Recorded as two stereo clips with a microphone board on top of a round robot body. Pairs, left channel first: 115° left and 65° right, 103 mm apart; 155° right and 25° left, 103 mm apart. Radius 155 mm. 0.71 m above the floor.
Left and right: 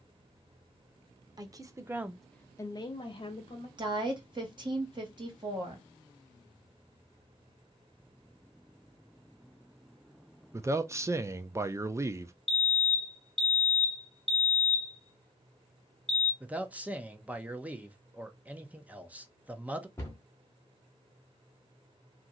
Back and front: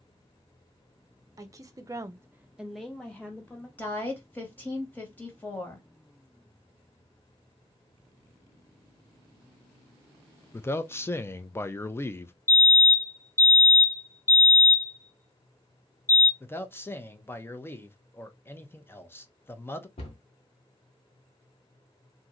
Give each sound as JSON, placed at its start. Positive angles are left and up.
{"t": 1.4, "sound": "a woman speaking", "azimuth_deg": -30, "distance_m": 0.8}
{"t": 3.8, "sound": "a woman speaking", "azimuth_deg": -90, "distance_m": 1.7}
{"t": 10.5, "sound": "a man speaking", "azimuth_deg": -105, "distance_m": 0.5}
{"t": 12.5, "sound": "a fire alarm", "azimuth_deg": -165, "distance_m": 1.5}
{"t": 16.4, "sound": "a man speaking", "azimuth_deg": -125, "distance_m": 0.7}
{"t": 20.0, "sound": "a cupboard door", "azimuth_deg": 180, "distance_m": 0.7}